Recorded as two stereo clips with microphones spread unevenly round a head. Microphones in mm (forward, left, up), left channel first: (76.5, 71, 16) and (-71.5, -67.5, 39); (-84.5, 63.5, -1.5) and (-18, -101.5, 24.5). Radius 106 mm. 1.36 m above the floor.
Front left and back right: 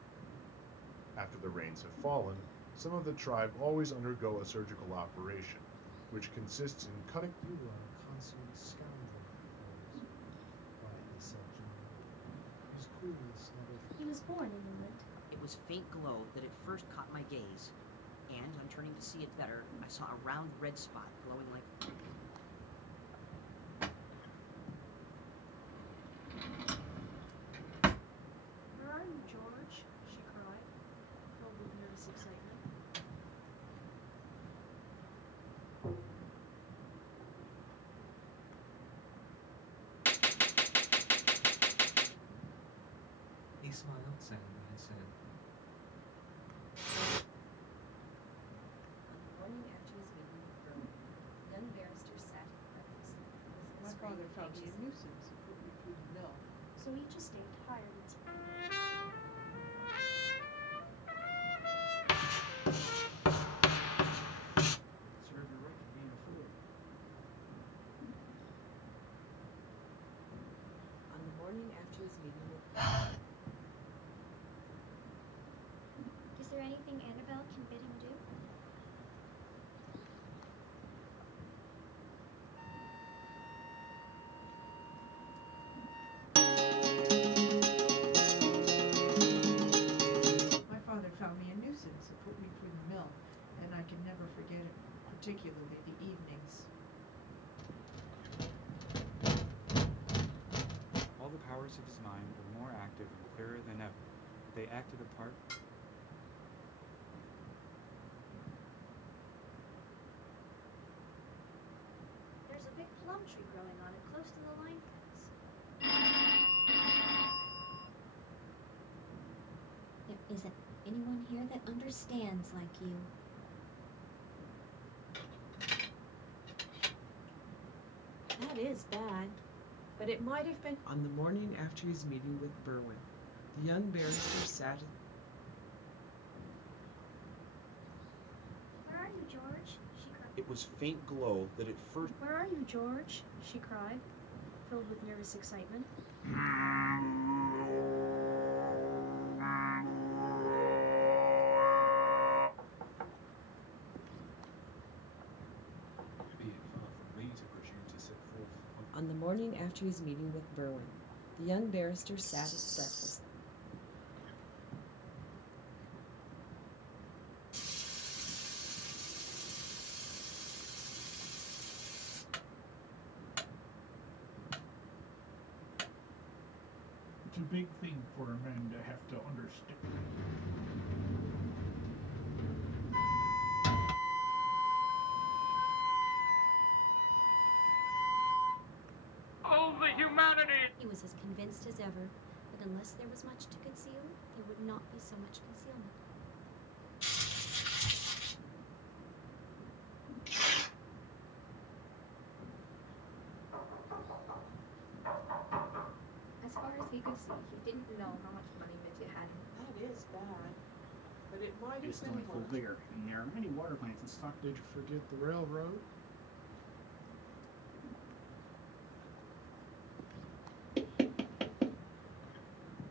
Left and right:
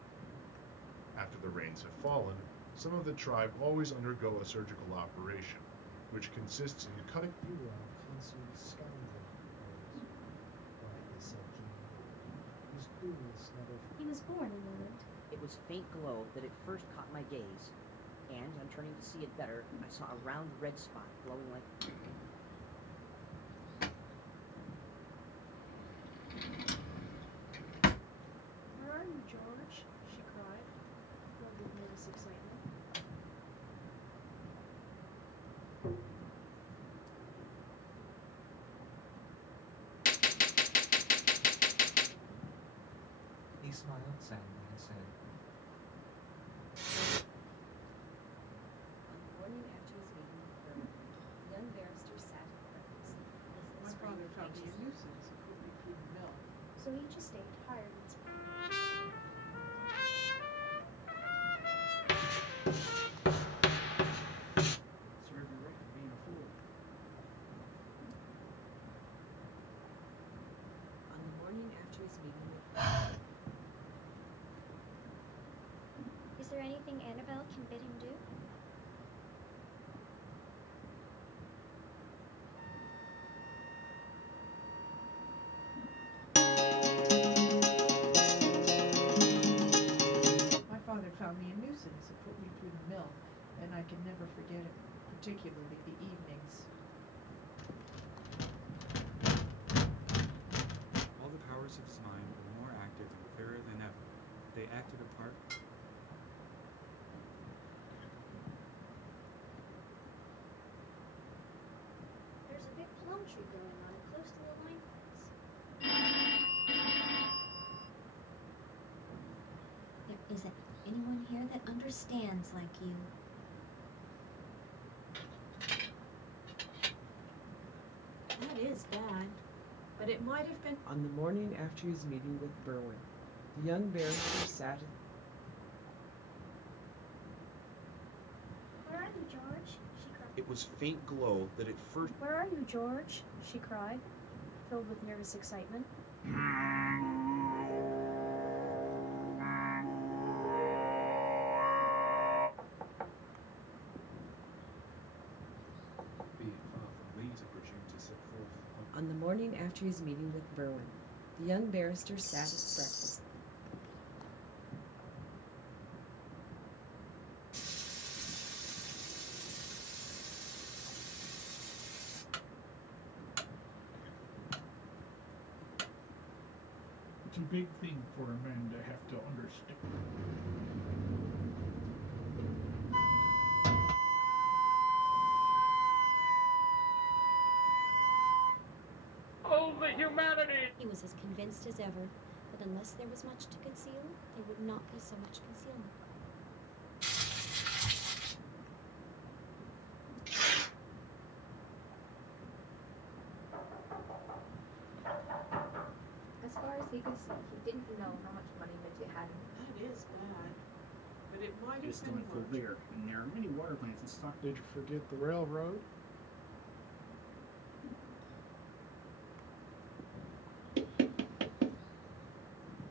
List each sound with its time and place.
1.2 s a man speaking: 60° right, 0.9 m
7.4 s a man speaking: 55° left, 1.4 m
14.0 s a woman speaking: 50° left, 1.7 m
15.3 s a man speaking: 25° left, 0.6 m
21.8 s a drawer: 145° left, 0.9 m
28.8 s a woman speaking: 55° left, 1.6 m
32.9 s a microwave: 165° left, 0.7 m
35.8 s tapping: 120° left, 1.4 m
40.0 s a gunshot: 115° left, 0.6 m
43.6 s a man speaking: 20° left, 2.5 m
46.8 s dripping: 45° right, 1.1 m
49.1 s a woman speaking: 5° left, 2 m
53.8 s a woman speaking: 30° right, 0.8 m
56.8 s a woman speaking: 15° left, 2.5 m
58.3 s a trumpet: 80° left, 0.5 m
62.1 s writing: 65° left, 0.5 m
65.1 s a man speaking: 15° left, 1.8 m
71.1 s a woman speaking: 40° right, 1.2 m
72.7 s breathing: 10° right, 1.4 m
76.4 s a woman speaking: 160° right, 0.9 m
82.6 s a flute: 20° left, 2 m
86.3 s a guitar: 160° left, 0.7 m
90.7 s a woman speaking: 20° left, 1.1 m
97.6 s a rattle: 115° left, 0.6 m
101.2 s a man speaking: 40° right, 0.8 m
105.5 s dishes clattering: 25° left, 2 m
112.5 s a woman speaking: 55° left, 1.5 m
115.8 s a phone ringing: 75° left, 1.4 m
120.1 s a woman speaking: 110° left, 1.2 m
125.1 s a dropped coin: 5° left, 1.8 m
128.4 s a woman speaking: 50° right, 1.1 m
130.9 s a woman speaking: 15° left, 0.8 m
134.0 s dripping: 135° right, 1.0 m
138.8 s a woman speaking: 15° left, 2.5 m
140.4 s a man speaking: 75° right, 0.7 m
142.2 s a woman speaking: 175° right, 1.2 m
146.2 s singing: 20° left, 1.0 m
152.6 s knocking: 150° right, 0.9 m
156.4 s a man speaking: 10° left, 2 m
158.9 s a woman speaking: 25° right, 0.5 m
162.2 s a rattle: 125° left, 0.6 m
167.5 s frying: 25° left, 2.5 m
172.3 s a clunk: 40° right, 2 m
177.2 s a man speaking: 120° left, 1.5 m
179.8 s a sliding door: 10° left, 0.8 m
182.9 s a flute: 85° left, 1.1 m
189.4 s a shout: 35° left, 0.6 m
190.8 s a woman speaking: 115° right, 0.7 m
197.0 s crumpling: 15° left, 2.5 m
200.3 s tearing paper: 15° right, 1.0 m
203.5 s knocking: 10° left, 2 m
206.4 s a woman speaking: 20° left, 2 m
209.5 s a woman speaking: 35° right, 1.7 m
211.8 s a man speaking: 40° right, 2 m
214.4 s a man speaking: 165° right, 0.7 m
220.8 s knocking: 50° right, 0.6 m